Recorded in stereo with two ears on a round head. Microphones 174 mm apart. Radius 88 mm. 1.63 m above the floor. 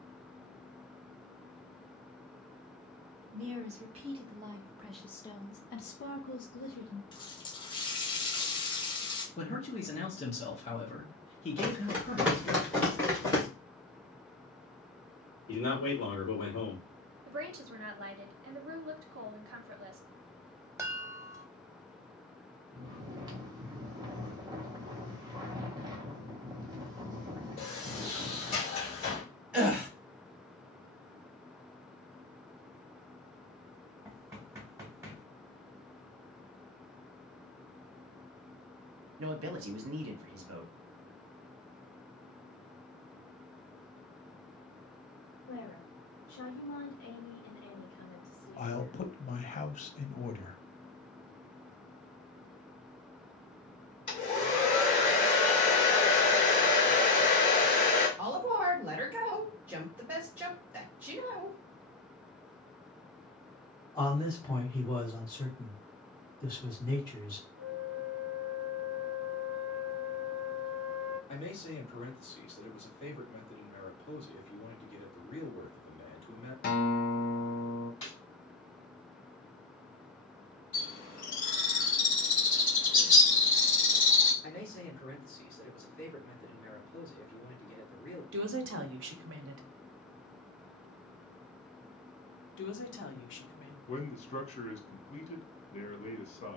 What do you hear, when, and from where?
3.3 s a woman speaking: 35° right (ahead or behind), 1.2 m; by 7.0 s 90° left, 0.9 m
7.1 s a running tap: 25° left (ahead or behind), 0.8 m
9.4 s a man speaking: 30° left (ahead or behind), 0.8 m
11.6 s running footsteps: 15° right (ahead or behind), 1.7 m; by 13.5 s 20° left (ahead or behind), 1.6 m
15.5 s a man speaking: 55° left (ahead or behind), 1.6 m
17.3 s a woman speaking: 70° right (ahead or behind), 0.8 m
20.8 s a chime: 15° right (ahead or behind), 0.5 m
22.7 s snoring: 20° right (ahead or behind), 0.8 m
27.6 s a sliding door: 30° left (ahead or behind), 2 m
29.5 s a gasp: 5° right (ahead or behind), 0.9 m
34.0 s knocking: 15° right (ahead or behind), 0.9 m
39.2 s a man speaking: 75° right (ahead or behind), 0.8 m
45.5 s a woman speaking: 55° left (ahead or behind), 0.8 m
48.6 s a man speaking: 40° left (ahead or behind), 0.6 m
54.1 s a hair dryer: 30° left (ahead or behind), 2.5 m
58.2 s a woman speaking: 10° right (ahead or behind), 1.3 m
64.0 s a man speaking: 20° left (ahead or behind), 1.8 m
67.6 s a flute: 5° right (ahead or behind), 1.3 m
71.3 s a man speaking: 30° left (ahead or behind), 1.4 m
76.6 s a guitar: 50° left (ahead or behind), 0.6 m
78.0 s a snare drum: 30° left (ahead or behind), 2.5 m
80.7 s a bird: 40° left (ahead or behind), 2.0 m
84.4 s a man speaking: 45° left (ahead or behind), 2.0 m
88.3 s a woman speaking: 65° right (ahead or behind), 0.7 m
92.6 s a woman speaking: 60° left (ahead or behind), 0.8 m
93.9 s a man speaking: 35° left (ahead or behind), 0.8 m